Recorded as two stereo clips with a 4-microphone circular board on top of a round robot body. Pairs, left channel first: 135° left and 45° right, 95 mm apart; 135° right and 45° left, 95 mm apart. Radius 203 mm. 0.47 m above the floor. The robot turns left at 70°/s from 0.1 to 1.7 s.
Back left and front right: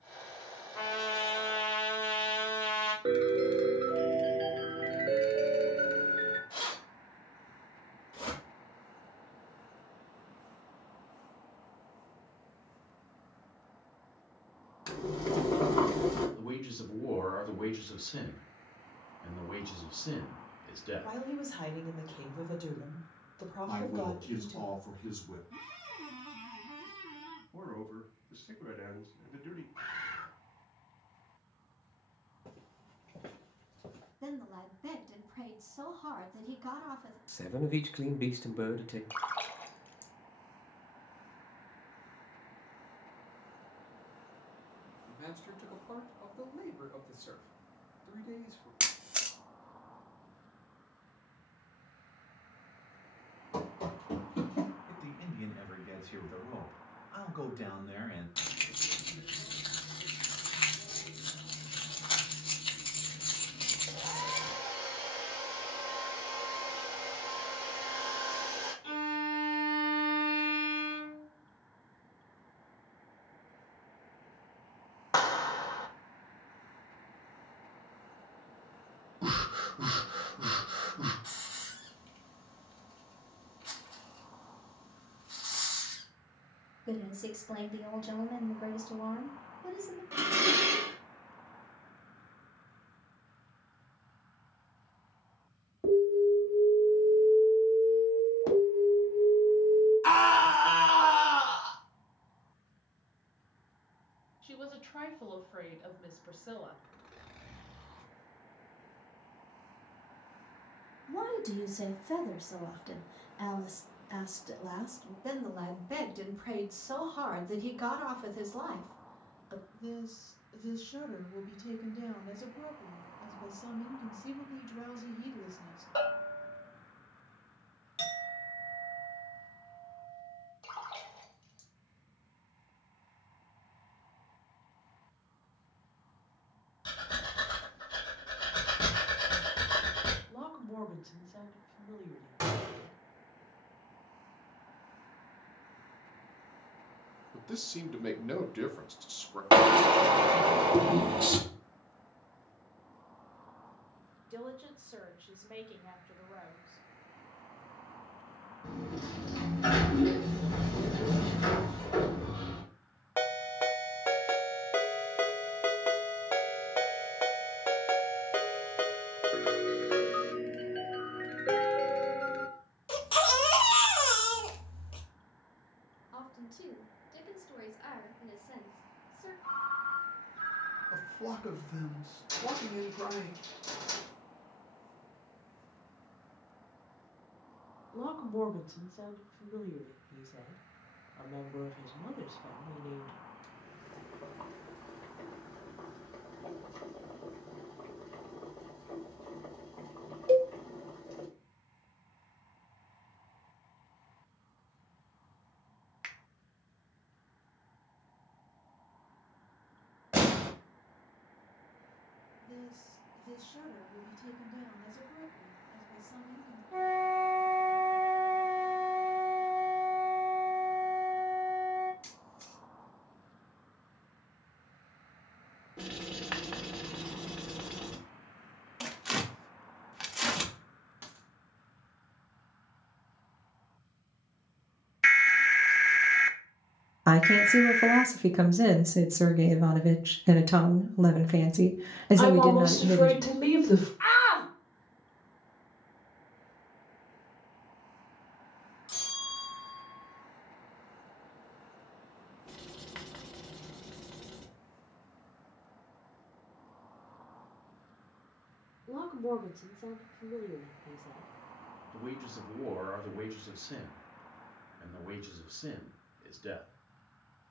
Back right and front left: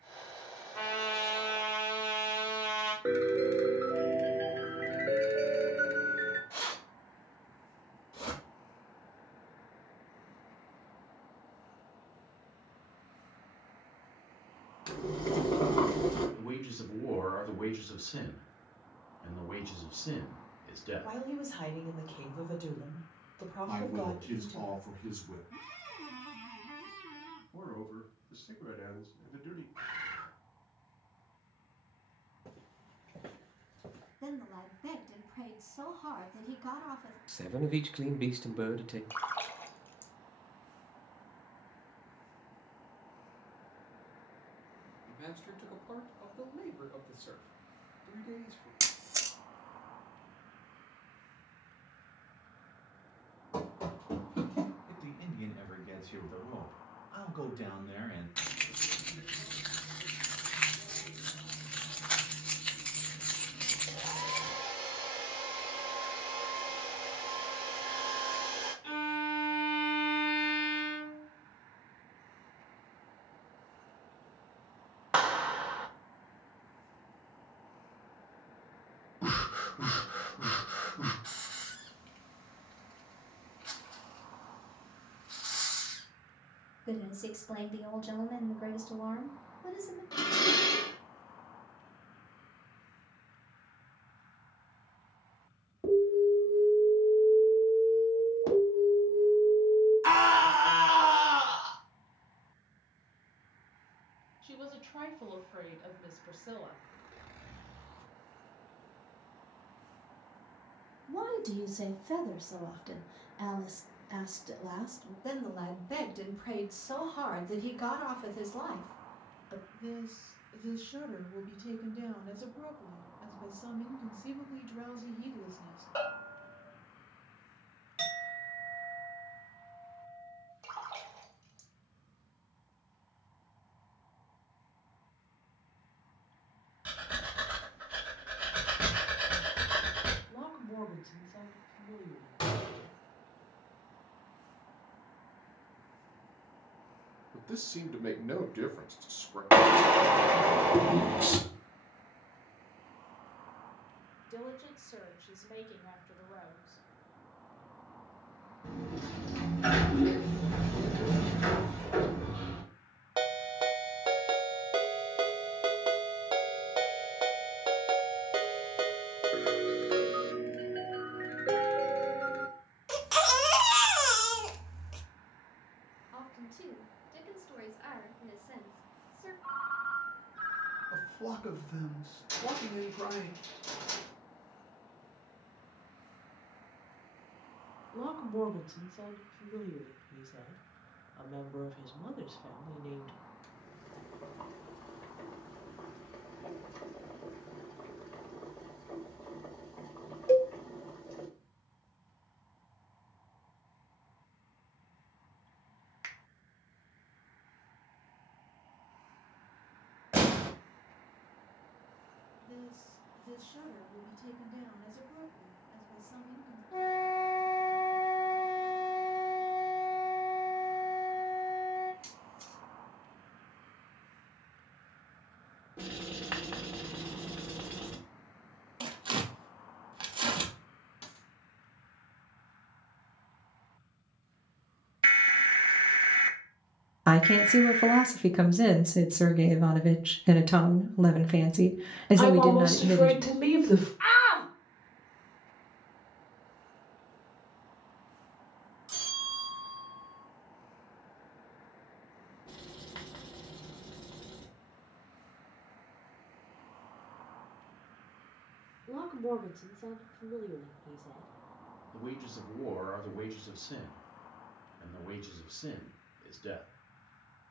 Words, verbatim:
The wages of war are the wages of sin, and the wages of sin is death. While he was hiding in the cave of Adullam, the prophet I of God came to him for his whip. Moreover, the cigarette ends and the dirty. Then the lad begged and prayed so hard that he got off with seven of each clean beast and bird to take. The master took a part of the labor of the serf. Three days for. If the Indian ever gets here with a rope, I'll go down there and. Goodness, exclaimed the old gentleman in the greatest alarm. What is the matter? Ah! She was a trifle afraid of Miss Priscilla. Why do you say feather so often? Alice asked at last. Then the lad begged and prayed so hard that he got off with his life. Uh, this, this shutter will be taken down as abruptly as by some inconceivably drowsy heedlessness. Rock Morganson sounded familiar there. But this seemed to make no difference to Scrap. Diligent search is making after the rose. Often, too, Dickens' stories are, in a sense, cir- a flock of them walking and crying. Loch Morganson sounded familiar, he said. A member of his mother's family named... This, this shutter will be taken down as abruptly as by some incon... I can't see where philosophy comes in, said Sergei Ivanovich in a tone Levin fancied, as though I'm he did not admit afraid it. to leave the... F- ah! Loch Morganson sounded familiar, he said. The wages of war are the wages of sin, and the wages of sin is death.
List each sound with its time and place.
0.8 s a trumpet: 170° left, 1.5 m; by 3.0 s 105° left, 1.5 m
3.0 s a piano: 20° right, 0.6 m
6.5 s keys jangling: 160° left, 1.5 m
8.1 s a whoosh: straight behind, 1.1 m
14.9 s boiling: straight behind, 0.8 m
16.4 s a man speaking: 165° left, 1.7 m
21.0 s a woman speaking: 165° left, 1.8 m
23.7 s a man speaking: 105° left, 1.8 m
25.5 s a squeak: 70° right, 0.7 m
27.5 s a man speaking: 160° right, 1.3 m
29.8 s a bird: 95° left, 1.6 m
32.5 s footsteps: 10° right, 0.5 m; by 34.1 s 105° left, 1.2 m
34.2 s a woman speaking: straight ahead, 1.3 m
37.3 s a man speaking: 110° left, 0.7 m
39.1 s a splash: 175° right, 0.5 m
45.0 s a man speaking: 160° left, 1.4 m
48.8 s a camera shutter: 25° left, 0.8 m
53.5 s running footsteps: 165° left, 1.3 m; by 54.8 s 135° left, 0.8 m
54.9 s a man speaking: 170° right, 1.2 m
58.4 s keys jangling: 150° left, 0.5 m
63.9 s a hair dryer: 10° left, 0.7 m
68.8 s a violin: 155° left, 1.5 m
75.1 s a clap: 120° left, 0.7 m
79.2 s breathing: 65° right, 0.7 m
81.2 s a hiss: 150° left, 1.5 m
86.9 s a woman speaking: 165° left, 1.8 m
90.1 s dishes clattering: 100° right, 0.6 m
95.8 s an alarm: straight behind, 1.5 m
100.0 s a scream: 85° left, 1.6 m
104.4 s a woman speaking: 70° left, 1.1 m
106.8 s a zipper: 30° left, 1.4 m
111.1 s a woman speaking: 85° left, 1.2 m
115.2 s a woman speaking: 105° right, 1.2 m
119.7 s a woman speaking: 105° left, 1.1 m
126.0 s a bell: 175° left, 1.9 m
128.0 s a clink: 150° left, 1.2 m
130.6 s a splash: 105° left, 1.0 m
136.8 s breathing: 115° left, 1.1 m
140.3 s a woman speaking: 140° right, 1.1 m
142.4 s a gunshot: 105° right, 0.9 m
147.3 s a man speaking: 40° left, 0.9 m
149.5 s a drill: 20° right, 0.9 m
154.3 s a woman speaking: 105° right, 1.1 m
158.6 s a sliding door: 160° left, 1.7 m
163.2 s a ringtone: 70° left, 0.6 m
169.3 s a piano: 75° left, 0.8 m
171.5 s dishes clattering: 65° left, 0.6 m
172.9 s a baby crying: 135° left, 0.7 m
176.1 s a woman speaking: 105° left, 1.3 m
179.4 s a ringtone: 130° left, 1.2 m
180.9 s a man speaking: straight behind, 1.2 m
182.3 s a cupboard door: 170° left, 1.7 m
187.9 s a woman speaking: 120° left, 1.1 m
193.4 s boiling: 165° left, 1.6 m
200.3 s a cowbell: 70° right, 0.5 m
206.0 s a finger snap: 30° left, 1.0 m
210.1 s an explosion: straight ahead, 1.5 m
212.4 s a woman speaking: 100° left, 1.7 m
216.7 s a flute: 110° right, 0.6 m
222.0 s a camera shutter: 65° left, 0.5 m
225.8 s writing: 20° left, 1.1 m
228.8 s tearing paper: 45° left, 0.7 m
231.0 s a dropped coin: 115° right, 0.5 m
235.0 s an alarm: 45° left, 0.6 m
237.1 s a woman speaking: 25° right, 0.7 m
242.2 s a woman speaking: 120° left, 1.6 m
244.0 s a shout: 165° left, 0.7 m
248.9 s a bell: 95° left, 1.0 m
252.5 s writing: 140° right, 1.1 m
258.9 s a woman speaking: 150° left, 1.0 m
261.9 s a man speaking: 105° right, 1.5 m